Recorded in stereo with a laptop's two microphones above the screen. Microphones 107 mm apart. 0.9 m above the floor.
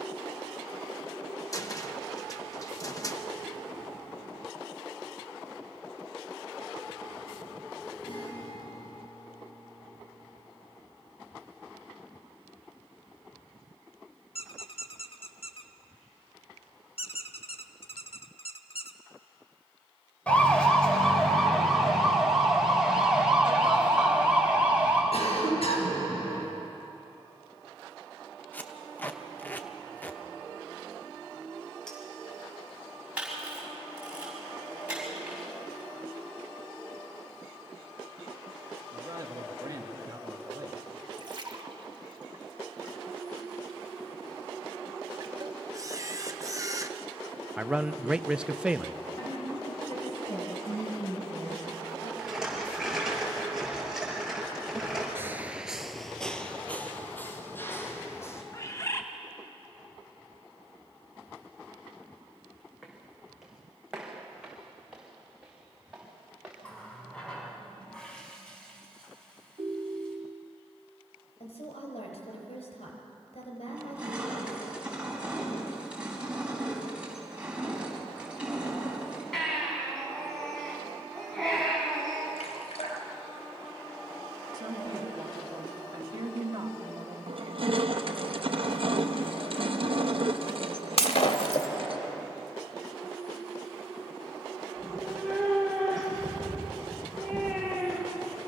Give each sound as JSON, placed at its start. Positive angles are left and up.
{"t": 1.5, "sound": "a cupboard door", "side_deg": 35, "distance_m": 0.8}
{"t": 8.1, "sound": "a guitar", "side_deg": 55, "distance_m": 6.5}
{"t": 14.3, "sound": "a squeak", "side_deg": 65, "distance_m": 0.8}
{"t": 20.3, "sound": "a siren", "side_deg": 10, "distance_m": 3.5}
{"t": 25.1, "sound": "a cough", "side_deg": 75, "distance_m": 6.0}
{"t": 28.5, "sound": "tape being pulled", "side_deg": 15, "distance_m": 0.9}
{"t": 31.9, "sound": "a clink", "side_deg": 5, "distance_m": 4.5}
{"t": 33.2, "sound": "a camera shutter", "side_deg": -10, "distance_m": 7.5}
{"t": 38.9, "sound": "a man speaking", "side_deg": -35, "distance_m": 1.4}
{"t": 41.1, "sound": "a splash", "side_deg": -45, "distance_m": 1.3}
{"t": 45.7, "sound": "a camera shutter", "side_deg": -30, "distance_m": 0.7}
{"t": 47.6, "sound": "a man speaking", "side_deg": -10, "distance_m": 0.6}
{"t": 49.2, "sound": "a woman speaking", "side_deg": 40, "distance_m": 4.5}
{"t": 52.2, "sound": "a rattle", "side_deg": 0, "distance_m": 6.0}
{"t": 55.1, "sound": "footsteps", "side_deg": -20, "distance_m": 0.9}
{"t": 58.5, "sound": "a bird", "side_deg": 30, "distance_m": 1.2}
{"t": 62.8, "sound": "footsteps", "side_deg": 0, "distance_m": 4.0}
{"t": 66.6, "sound": "a running tap", "side_deg": 10, "distance_m": 5.0}
{"t": 69.6, "sound": "a ringtone", "side_deg": -75, "distance_m": 1.6}
{"t": 71.4, "sound": "a woman speaking", "side_deg": 80, "distance_m": 4.5}
{"t": 73.7, "sound": "crushing", "side_deg": -10, "distance_m": 5.0}
{"t": 79.3, "sound": "a baby crying", "side_deg": 5, "distance_m": 6.5}
{"t": 82.4, "sound": "dripping", "side_deg": 85, "distance_m": 3.0}
{"t": 84.5, "sound": "a woman speaking", "side_deg": -40, "distance_m": 2.5}
{"t": 87.3, "sound": "crushing", "side_deg": -60, "distance_m": 0.9}
{"t": 91.0, "sound": "breaking glass", "side_deg": 70, "distance_m": 1.4}
{"t": 94.8, "sound": "a cat meowing", "side_deg": 5, "distance_m": 7.5}